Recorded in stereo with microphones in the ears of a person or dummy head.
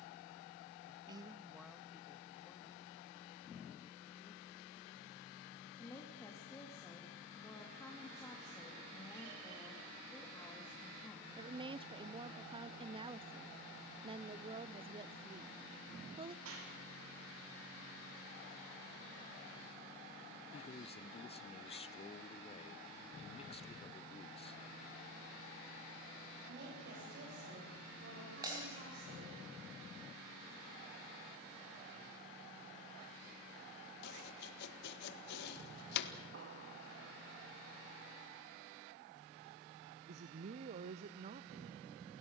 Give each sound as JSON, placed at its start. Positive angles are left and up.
{"t": 0.9, "sound": "a man speaking", "side_deg": -35, "distance_m": 0.6}
{"t": 5.8, "sound": "a woman speaking", "side_deg": 15, "distance_m": 2.5}
{"t": 11.4, "sound": "a woman speaking", "side_deg": -25, "distance_m": 0.7}
{"t": 16.4, "sound": "a clap", "side_deg": -80, "distance_m": 4.5}
{"t": 20.5, "sound": "a man speaking", "side_deg": 30, "distance_m": 0.6}
{"t": 26.4, "sound": "a woman speaking", "side_deg": -60, "distance_m": 8.0}
{"t": 28.4, "sound": "breaking glass", "side_deg": -20, "distance_m": 5.0}
{"t": 34.0, "sound": "chopping", "side_deg": 60, "distance_m": 1.7}
{"t": 36.3, "sound": "an explosion", "side_deg": -60, "distance_m": 1.1}
{"t": 40.1, "sound": "a man speaking", "side_deg": -40, "distance_m": 0.6}